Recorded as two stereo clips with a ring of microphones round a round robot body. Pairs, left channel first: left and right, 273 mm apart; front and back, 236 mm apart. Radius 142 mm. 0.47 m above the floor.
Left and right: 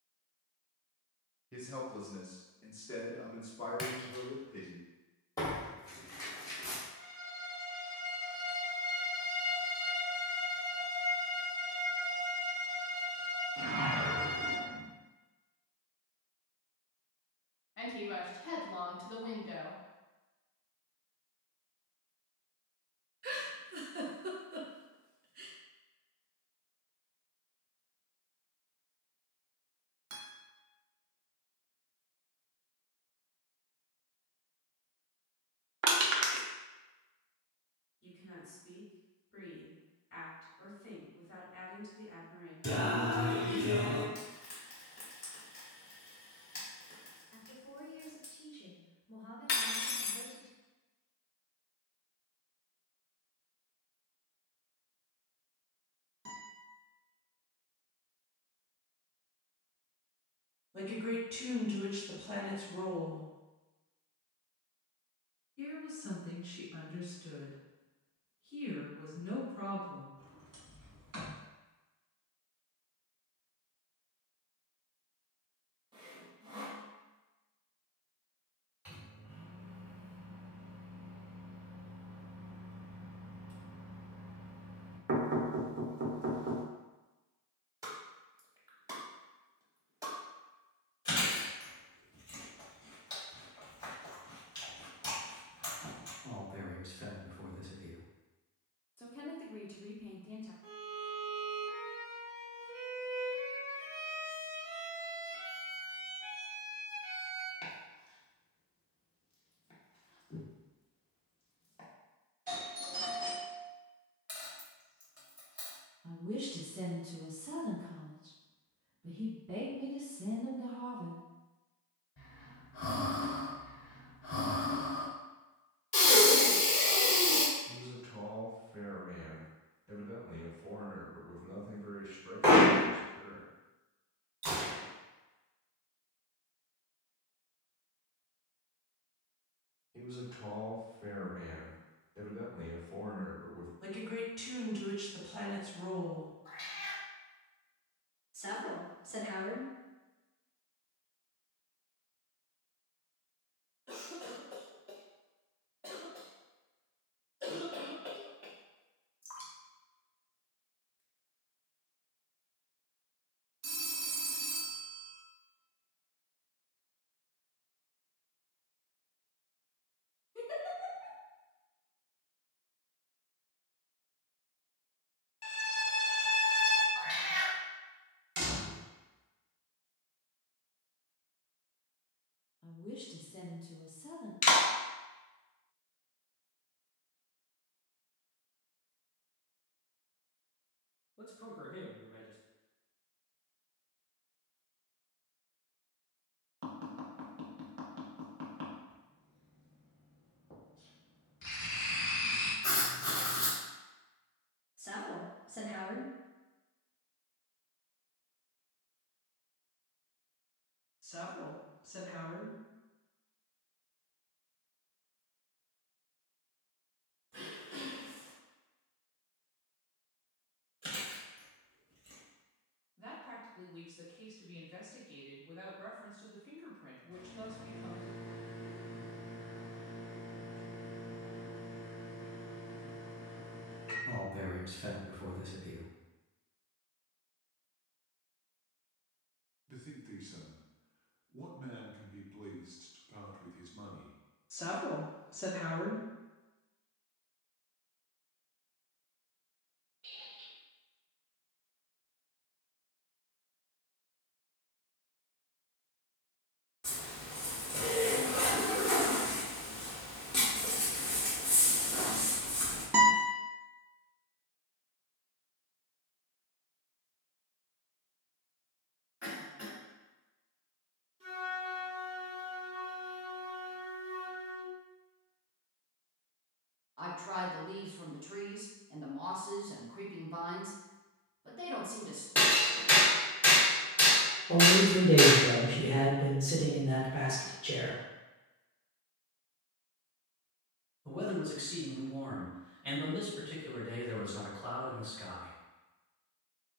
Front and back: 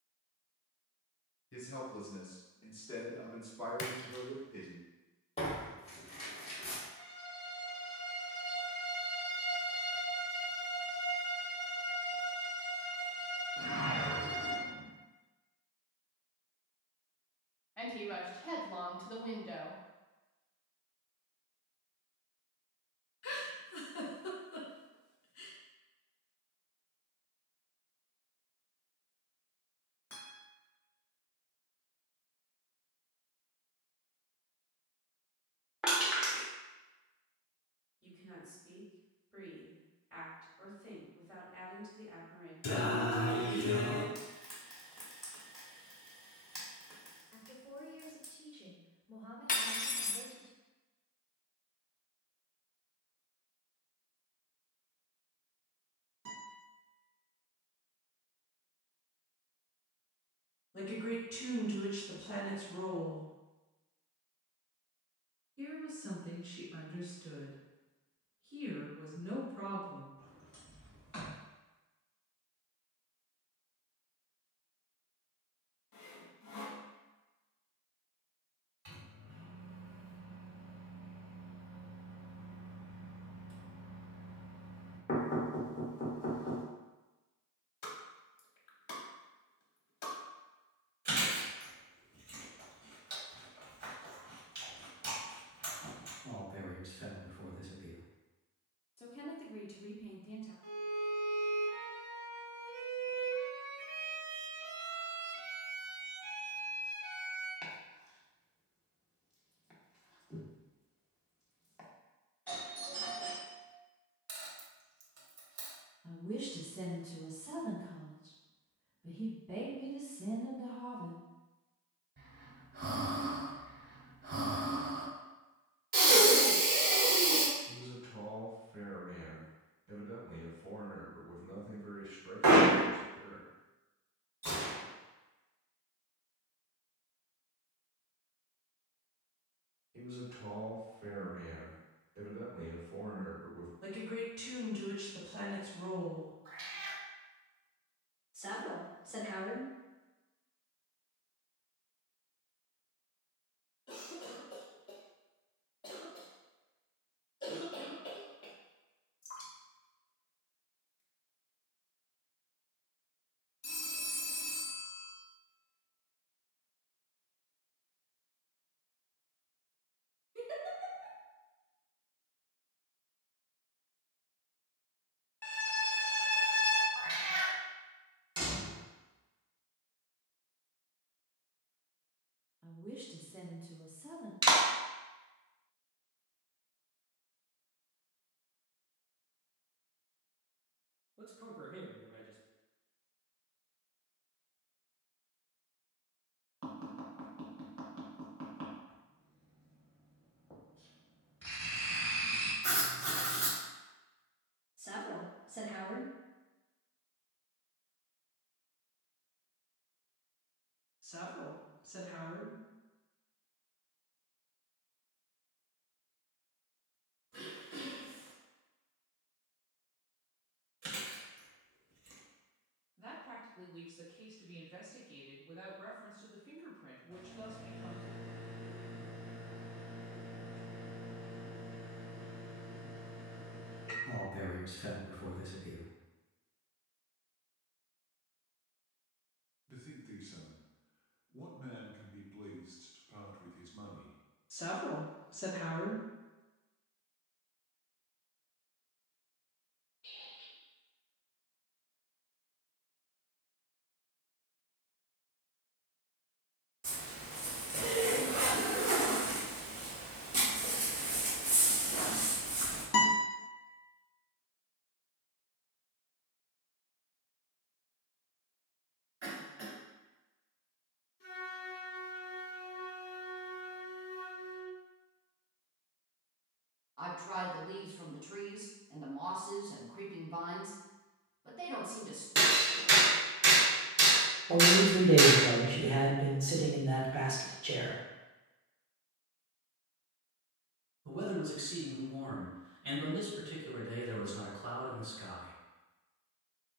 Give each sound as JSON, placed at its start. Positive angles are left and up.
{"t": 1.5, "sound": "a man speaking", "azimuth_deg": -5, "distance_m": 1.2}
{"t": 3.8, "sound": "a splash", "azimuth_deg": 0, "distance_m": 1.0}
{"t": 5.4, "sound": "tearing paper", "azimuth_deg": 25, "distance_m": 1.2}
{"t": 7.0, "sound": "a violin", "azimuth_deg": -175, "distance_m": 1.8}
{"t": 13.6, "sound": "a whoosh", "azimuth_deg": -75, "distance_m": 0.5}
{"t": 17.8, "sound": "a woman speaking", "azimuth_deg": 85, "distance_m": 1.1}
{"t": 23.2, "sound": "a giggle", "azimuth_deg": -30, "distance_m": 0.5}
{"t": 30.1, "sound": "a guitar", "azimuth_deg": -80, "distance_m": 1.0}
{"t": 35.8, "sound": "crushing", "azimuth_deg": -95, "distance_m": 0.5}
{"t": 38.0, "sound": "a woman speaking", "azimuth_deg": 95, "distance_m": 1.4}
{"t": 42.6, "sound": "singing", "azimuth_deg": 10, "distance_m": 0.7}
{"t": 44.1, "sound": "frying", "azimuth_deg": 90, "distance_m": 1.4}
{"t": 47.3, "sound": "a woman speaking", "azimuth_deg": 100, "distance_m": 1.3}
{"t": 49.5, "sound": "cutlery clinking", "azimuth_deg": 45, "distance_m": 0.5}
{"t": 56.2, "sound": "a guitar", "azimuth_deg": -135, "distance_m": 1.2}
{"t": 60.7, "sound": "a woman speaking", "azimuth_deg": -15, "distance_m": 1.3}
{"t": 65.6, "sound": "a woman speaking", "azimuth_deg": 115, "distance_m": 1.7}
{"t": 70.2, "sound": "a sliding door", "azimuth_deg": -85, "distance_m": 1.3}
{"t": 75.9, "sound": "sawing", "azimuth_deg": -15, "distance_m": 0.5}
{"t": 78.8, "sound": "a microwave", "azimuth_deg": -175, "distance_m": 1.6}
{"t": 85.1, "sound": "knocking", "azimuth_deg": -50, "distance_m": 0.7}
{"t": 87.8, "sound": "a pop", "azimuth_deg": -10, "distance_m": 0.6}
{"t": 91.0, "sound": "chewing", "azimuth_deg": 155, "distance_m": 1.5}
{"t": 96.2, "sound": "a man speaking", "azimuth_deg": -140, "distance_m": 1.2}
{"t": 99.0, "sound": "a woman speaking", "azimuth_deg": 15, "distance_m": 0.8}
{"t": 100.6, "sound": "a violin", "azimuth_deg": -170, "distance_m": 0.5}
{"t": 107.6, "sound": "chopping", "azimuth_deg": 100, "distance_m": 1.0}
{"t": 112.5, "sound": "a doorbell", "azimuth_deg": -75, "distance_m": 1.2}
{"t": 114.3, "sound": "a dropped coin", "azimuth_deg": -175, "distance_m": 0.8}
{"t": 116.0, "sound": "a woman speaking", "azimuth_deg": -105, "distance_m": 1.8}
{"t": 122.2, "sound": "breathing", "azimuth_deg": 135, "distance_m": 0.9}
{"t": 125.9, "sound": "breathing", "azimuth_deg": 150, "distance_m": 1.1}
{"t": 127.7, "sound": "a man speaking", "azimuth_deg": -165, "distance_m": 1.9}
{"t": 132.4, "sound": "hammering", "azimuth_deg": -170, "distance_m": 1.3}
{"t": 134.4, "sound": "a gunshot", "azimuth_deg": -100, "distance_m": 1.3}
{"t": 139.9, "sound": "a man speaking", "azimuth_deg": -155, "distance_m": 1.5}
{"t": 143.8, "sound": "a woman speaking", "azimuth_deg": 180, "distance_m": 1.8}
{"t": 146.4, "sound": "a cat meowing", "azimuth_deg": 150, "distance_m": 0.8}
{"t": 148.3, "sound": "a woman speaking", "azimuth_deg": -95, "distance_m": 1.0}
{"t": 153.9, "sound": "a cough", "azimuth_deg": -25, "distance_m": 0.8}
{"t": 159.2, "sound": "dripping", "azimuth_deg": -15, "distance_m": 0.8}
{"t": 163.6, "sound": "a phone ringing", "azimuth_deg": -55, "distance_m": 0.5}
{"t": 170.3, "sound": "a giggle", "azimuth_deg": 165, "distance_m": 1.6}
{"t": 175.4, "sound": "a violin", "azimuth_deg": 70, "distance_m": 0.6}
{"t": 176.9, "sound": "a cat meowing", "azimuth_deg": 165, "distance_m": 1.2}
{"t": 178.4, "sound": "a door slam", "azimuth_deg": -115, "distance_m": 1.0}
{"t": 182.6, "sound": "a woman speaking", "azimuth_deg": 115, "distance_m": 0.7}
{"t": 184.4, "sound": "a clap", "azimuth_deg": 125, "distance_m": 0.6}
{"t": 191.2, "sound": "a man speaking", "azimuth_deg": 140, "distance_m": 0.8}
{"t": 196.6, "sound": "tapping", "azimuth_deg": -140, "distance_m": 0.6}
{"t": 198.9, "sound": "writing", "azimuth_deg": 75, "distance_m": 1.3}
{"t": 202.6, "sound": "writing", "azimuth_deg": 155, "distance_m": 1.2}
{"t": 204.8, "sound": "a woman speaking", "azimuth_deg": -165, "distance_m": 0.9}
{"t": 211.0, "sound": "a woman speaking", "azimuth_deg": 100, "distance_m": 1.7}
{"t": 217.3, "sound": "throat clearing", "azimuth_deg": -135, "distance_m": 1.2}
{"t": 220.8, "sound": "chewing", "azimuth_deg": -160, "distance_m": 0.8}
{"t": 223.0, "sound": "a woman speaking", "azimuth_deg": -140, "distance_m": 1.3}
{"t": 227.1, "sound": "a microwave", "azimuth_deg": 105, "distance_m": 1.2}
{"t": 234.1, "sound": "a man speaking", "azimuth_deg": -15, "distance_m": 1.3}
{"t": 239.7, "sound": "a man speaking", "azimuth_deg": -110, "distance_m": 0.8}
{"t": 244.5, "sound": "a woman speaking", "azimuth_deg": 20, "distance_m": 0.7}
{"t": 250.0, "sound": "a squeak", "azimuth_deg": -40, "distance_m": 0.6}
{"t": 256.8, "sound": "a zipper", "azimuth_deg": 175, "distance_m": 1.3}
{"t": 262.9, "sound": "a guitar", "azimuth_deg": -5, "distance_m": 0.5}
{"t": 269.2, "sound": "a cough", "azimuth_deg": -175, "distance_m": 2.0}
{"t": 271.2, "sound": "a flute", "azimuth_deg": -30, "distance_m": 1.1}
{"t": 277.0, "sound": "a woman speaking", "azimuth_deg": -135, "distance_m": 1.0}
{"t": 282.4, "sound": "hammering", "azimuth_deg": 170, "distance_m": 0.7}
{"t": 284.5, "sound": "a man speaking", "azimuth_deg": 155, "distance_m": 1.1}
{"t": 291.1, "sound": "a man speaking", "azimuth_deg": -175, "distance_m": 1.6}